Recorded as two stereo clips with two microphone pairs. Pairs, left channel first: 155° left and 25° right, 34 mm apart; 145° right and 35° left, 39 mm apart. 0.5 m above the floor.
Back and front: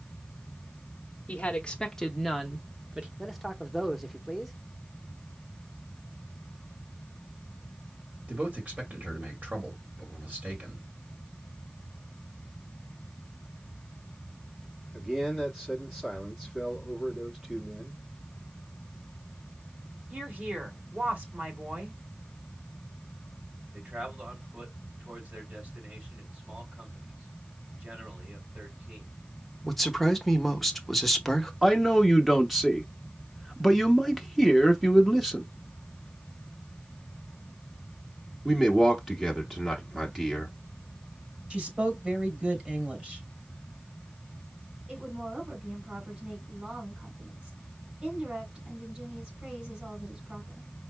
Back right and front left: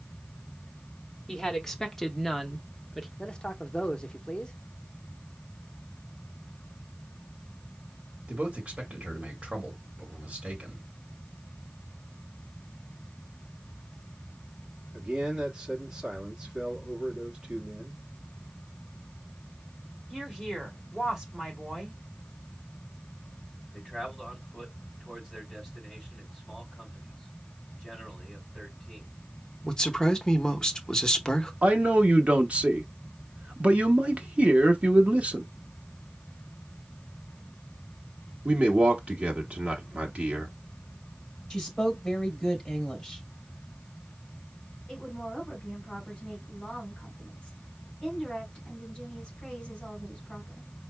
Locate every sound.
1.3 s a woman speaking: 145° left, 0.9 m; by 3.1 s 55° right, 0.8 m
3.2 s a man speaking: 110° right, 0.7 m
8.3 s a man speaking: 15° right, 1.5 m
14.9 s a man speaking: 35° left, 1.2 m
20.1 s a woman speaking: 50° right, 2 m
23.7 s a man speaking: 60° right, 3 m
29.6 s a man speaking: 130° right, 0.8 m
31.6 s a man speaking: 60° left, 0.8 m
38.5 s a man speaking: 55° left, 1.0 m
41.5 s a woman speaking: 70° right, 2.5 m
44.9 s a woman speaking: 75° right, 3 m